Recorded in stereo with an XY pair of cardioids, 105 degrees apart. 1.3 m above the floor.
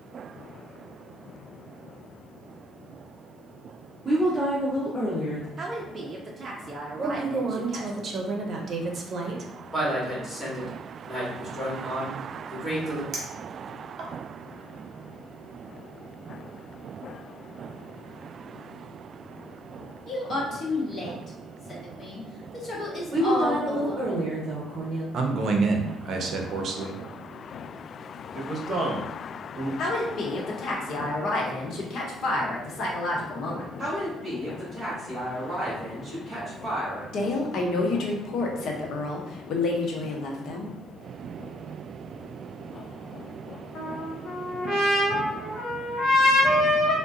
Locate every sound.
4.0 s a woman speaking: 20° right, 0.8 m; by 5.5 s 50° left, 1.0 m
5.6 s a woman speaking: 35° right, 0.6 m
7.0 s a woman speaking: 50° right, 0.7 m
9.7 s a man speaking: 10° left, 2.0 m
13.1 s a clink: 65° right, 0.8 m
20.1 s a woman speaking: 35° left, 1.1 m
23.1 s a woman speaking: 40° right, 0.8 m
25.1 s a man speaking: 55° right, 0.6 m
28.3 s a man speaking: 30° right, 1.1 m
29.8 s a woman speaking: 60° left, 0.9 m
33.8 s a woman speaking: 15° right, 1.8 m
37.1 s a woman speaking: 65° left, 0.8 m
43.8 s a trumpet: 55° left, 0.9 m